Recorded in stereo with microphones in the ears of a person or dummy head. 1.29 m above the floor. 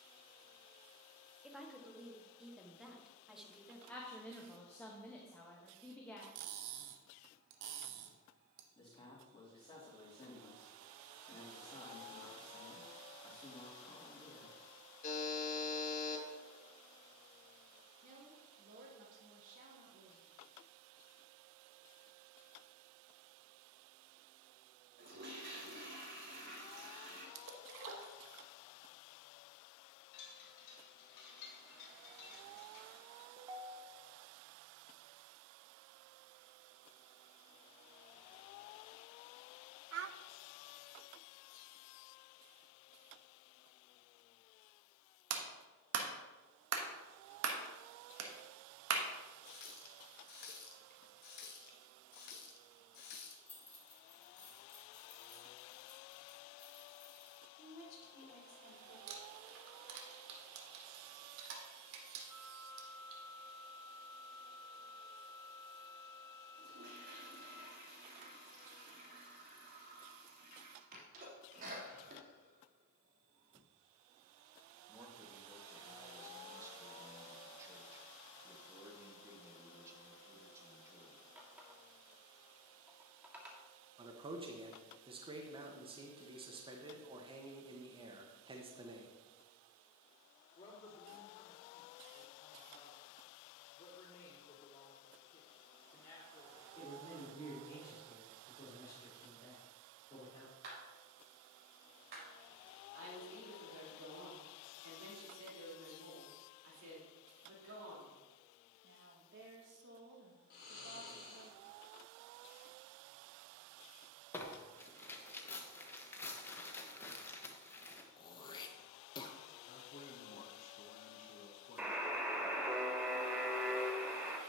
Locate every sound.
1.4 s a woman speaking: 5° right (ahead or behind), 1.7 m
3.9 s a woman speaking: 10° left (ahead or behind), 1.3 m
6.3 s cutlery clinking: 60° right (ahead or behind), 0.9 m
8.8 s a man speaking: 25° left (ahead or behind), 2.5 m
15.0 s a buzzer: 45° left (ahead or behind), 2.0 m
18.0 s a woman speaking: 50° right (ahead or behind), 1.1 m
25.0 s a toilet flushing: 55° right (ahead or behind), 2.5 m
27.4 s a splash: 75° right (ahead or behind), 1.3 m
30.1 s a chime: 70° left (ahead or behind), 3.5 m
33.4 s a ringtone: 20° right (ahead or behind), 0.5 m
39.9 s a child speaking: 65° right (ahead or behind), 0.6 m
45.3 s a clap: 75° right (ahead or behind), 1.2 m
49.5 s a running tap: 45° left (ahead or behind), 0.8 m
53.5 s keys jangling: 10° left (ahead or behind), 2.5 m
57.6 s a woman speaking: 55° left (ahead or behind), 4 m
59.1 s crumpling: 70° right (ahead or behind), 1.8 m
62.3 s a flute: 20° right (ahead or behind), 4.5 m
66.6 s a toilet flushing: 45° right (ahead or behind), 1.8 m
70.9 s a sneeze: 50° right (ahead or behind), 3.5 m
74.9 s a man speaking: 15° right (ahead or behind), 1.7 m
81.3 s a running tap: 10° right (ahead or behind), 1.8 m
84.0 s a man speaking: 25° right (ahead or behind), 1.3 m
90.5 s a woman speaking: 25° left (ahead or behind), 3 m
96.8 s a man speaking: 20° left (ahead or behind), 4 m
100.6 s a clap: 60° right (ahead or behind), 4 m
102.9 s a woman speaking: 80° right, 4 m
108.8 s a woman speaking: 55° right (ahead or behind), 1.8 m
110.5 s snoring: 55° left (ahead or behind), 4 m
114.3 s tearing paper: 15° left (ahead or behind), 1.2 m
118.2 s throat clearing: 25° left (ahead or behind), 0.9 m
119.7 s a man speaking: 40° left (ahead or behind), 0.9 m
121.8 s a buzzer: 5° right (ahead or behind), 1.9 m